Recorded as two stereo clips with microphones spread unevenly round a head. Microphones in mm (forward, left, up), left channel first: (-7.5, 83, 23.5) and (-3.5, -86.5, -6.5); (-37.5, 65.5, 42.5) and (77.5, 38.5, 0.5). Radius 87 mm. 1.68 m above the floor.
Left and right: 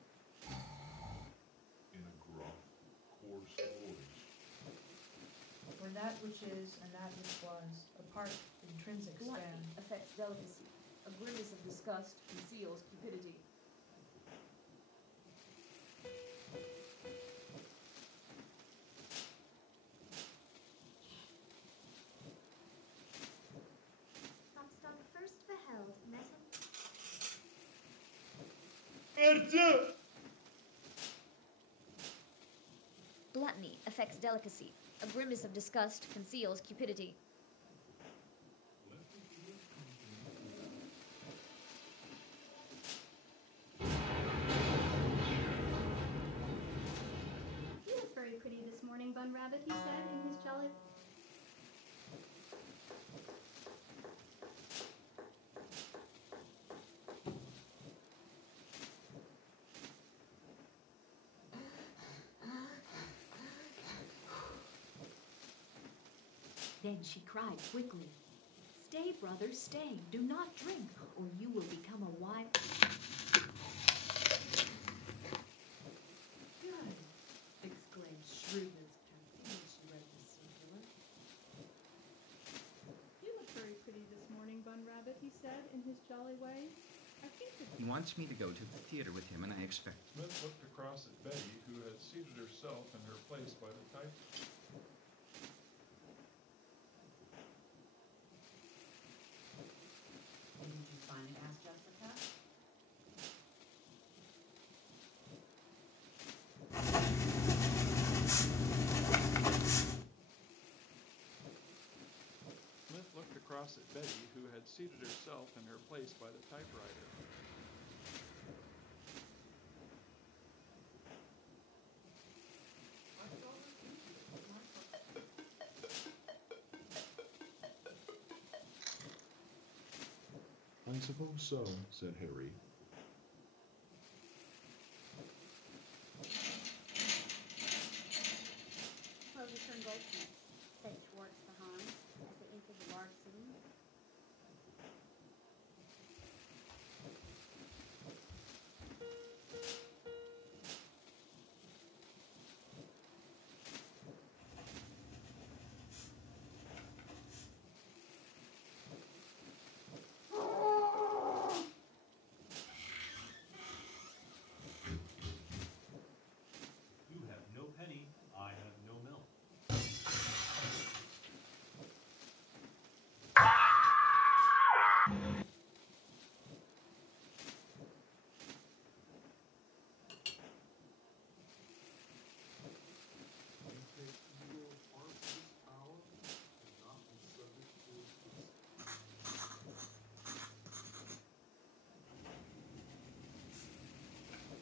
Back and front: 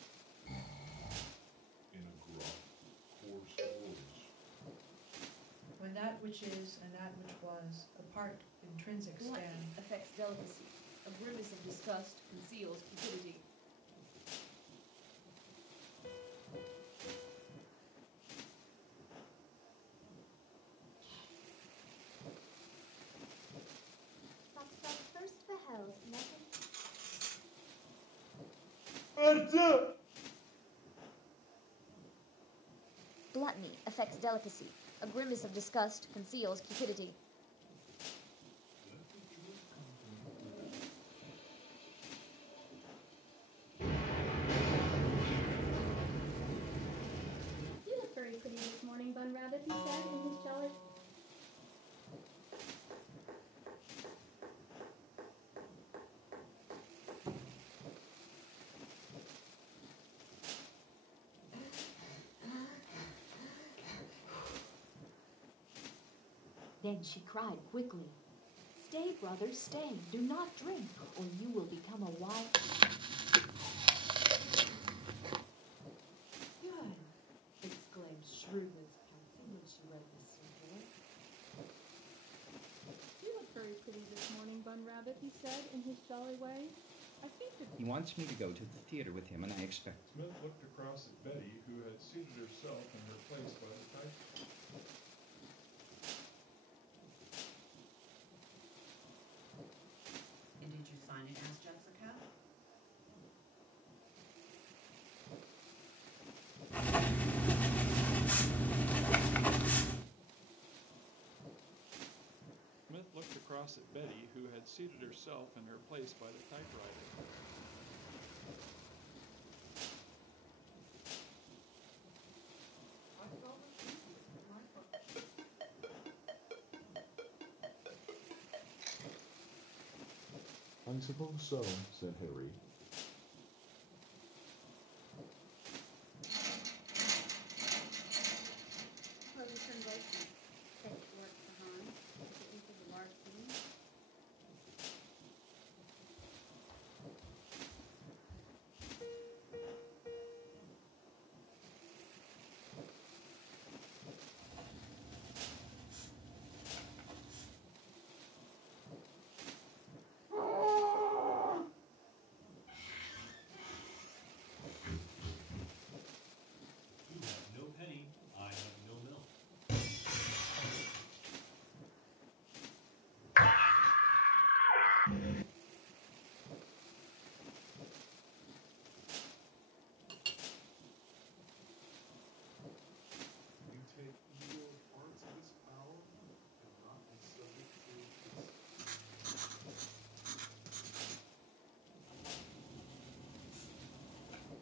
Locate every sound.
0.5 s snoring: 160° right, 6 m
1.9 s a man speaking: 5° left, 5 m
3.6 s a cowbell: 45° right, 1.3 m
5.8 s a woman speaking: 10° right, 3.5 m
9.2 s a woman speaking: 15° right, 2 m
16.0 s a piano: 175° left, 2.0 m
21.0 s whispering: 35° left, 6.5 m
24.6 s a woman speaking: 110° left, 3 m
26.5 s cutlery clinking: 40° right, 1.3 m
29.2 s a scream: 130° right, 1.1 m
33.3 s a woman speaking: 120° left, 0.9 m
38.8 s a man speaking: 150° right, 3.5 m
40.2 s a toilet flushing: 140° left, 6 m
43.8 s an explosion: 145° right, 4 m
47.9 s a woman speaking: 80° right, 1.5 m
49.7 s a guitar: 140° left, 5.5 m
52.5 s dripping: 10° right, 5.5 m
57.2 s a squeak: 55° left, 0.9 m
61.5 s breathing: 160° left, 3.5 m
66.8 s a woman speaking: 115° left, 2 m
72.5 s chewing: 30° left, 0.8 m
76.6 s a woman speaking: 120° left, 2.5 m
83.2 s a woman speaking: 45° left, 1.2 m
87.8 s a man speaking: 70° right, 1.0 m
90.1 s a man speaking: 175° right, 3.5 m
94.2 s a clink: 55° right, 2 m
100.6 s a woman speaking: 10° right, 4.5 m
106.7 s writing: 140° left, 1.4 m
112.9 s a man speaking: 5° left, 1.3 m
116.6 s an explosion: 115° left, 3 m
123.2 s a woman speaking: 135° right, 3.5 m
124.9 s a ringtone: 15° left, 3 m
128.8 s chewing: 70° right, 2 m
130.9 s a man speaking: 125° right, 1.5 m
136.2 s a rattle: 60° left, 1.6 m
139.2 s a woman speaking: 165° right, 2.5 m
146.2 s footsteps: 145° left, 4.5 m; by 148.9 s 130° left, 4 m
149.0 s a piano: 155° right, 1.3 m
154.3 s writing: 35° left, 4 m
160.3 s a scream: 20° left, 4 m
162.7 s a cupboard door: 145° right, 4.5 m
166.9 s a man speaking: 165° left, 5 m
169.7 s breaking glass: 150° right, 5 m
173.4 s a scream: 175° left, 0.5 m
180.1 s a clink: 40° left, 1.8 m
183.6 s a man speaking: 5° right, 5.5 m
188.8 s writing: 5° right, 1.0 m
192.0 s writing: 135° left, 4 m